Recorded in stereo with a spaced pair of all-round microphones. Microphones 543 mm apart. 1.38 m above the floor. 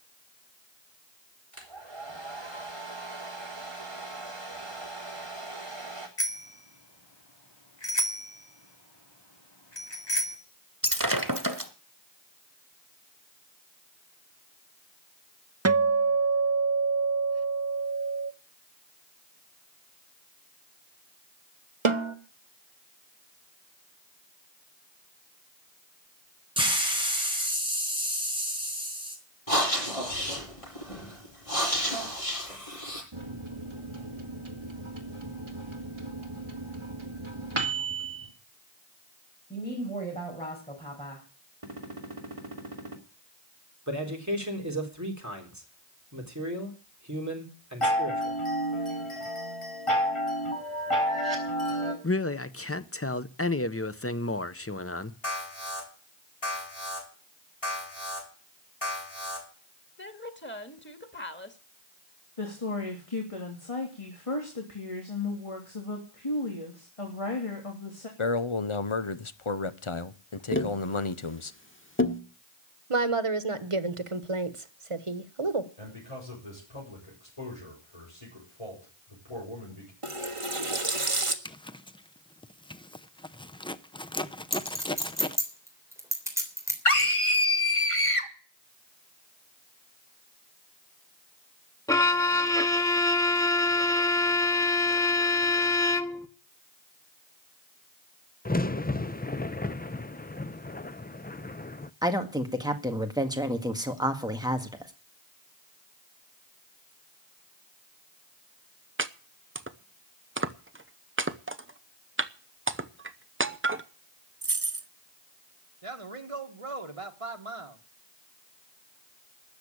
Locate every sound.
1.5 s a hair dryer: 50° right (ahead or behind), 3.5 m
6.2 s a bicycle bell: 50° left (ahead or behind), 2.5 m
10.8 s breaking glass: 40° right (ahead or behind), 1.7 m
15.7 s a guitar: 30° right (ahead or behind), 0.7 m
21.9 s a snare drum: 65° right (ahead or behind), 1.5 m
26.6 s a hiss: 10° right (ahead or behind), 4.5 m
29.5 s breathing: 80° left, 8.5 m
33.1 s a microwave: 60° right (ahead or behind), 1.9 m
39.5 s a woman speaking: 10° left (ahead or behind), 6.5 m
41.6 s a gunshot: 70° right (ahead or behind), 2 m
43.9 s a man speaking: 30° right (ahead or behind), 3.5 m
47.8 s a chime: 65° left (ahead or behind), 4 m
52.0 s a man speaking: 25° left (ahead or behind), 0.9 m
55.2 s an alarm: 85° left, 9 m
60.0 s a woman speaking: 20° left (ahead or behind), 2.0 m
62.4 s a woman speaking: 75° left (ahead or behind), 3 m
68.2 s a man speaking: 60° left (ahead or behind), 1.0 m
70.5 s tapping: 20° left (ahead or behind), 1.1 m
72.9 s a woman speaking: 65° right (ahead or behind), 1.2 m
75.8 s a man speaking: 80° left, 7.5 m
80.0 s a running tap: 65° right (ahead or behind), 1.4 m
81.5 s a zipper: 10° left (ahead or behind), 0.6 m
84.5 s a clink: 5° right (ahead or behind), 3.5 m
86.8 s a scream: 70° left (ahead or behind), 2.5 m
91.9 s a violin: 5° left (ahead or behind), 0.8 m
98.5 s a crack: 20° left (ahead or behind), 0.5 m
102.0 s a woman speaking: 5° right (ahead or behind), 1.8 m
109.0 s chopping: 25° right (ahead or behind), 0.8 m
114.4 s keys jangling: 30° right (ahead or behind), 0.5 m
115.8 s a man speaking: 75° right (ahead or behind), 1.7 m